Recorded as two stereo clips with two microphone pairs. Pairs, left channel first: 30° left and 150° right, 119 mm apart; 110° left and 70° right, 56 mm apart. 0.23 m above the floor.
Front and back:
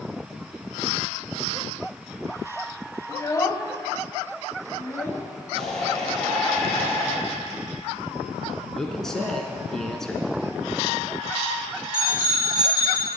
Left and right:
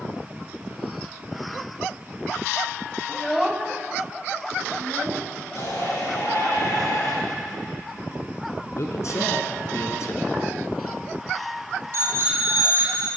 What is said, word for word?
Who can say the answer?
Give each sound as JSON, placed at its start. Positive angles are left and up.
{"t": 3.1, "sound": "a child speaking", "azimuth_deg": 50, "distance_m": 1.1}
{"t": 5.5, "sound": "a shout", "azimuth_deg": 115, "distance_m": 6.0}
{"t": 8.8, "sound": "a man speaking", "azimuth_deg": 115, "distance_m": 2.0}
{"t": 11.9, "sound": "a bicycle bell", "azimuth_deg": -30, "distance_m": 6.0}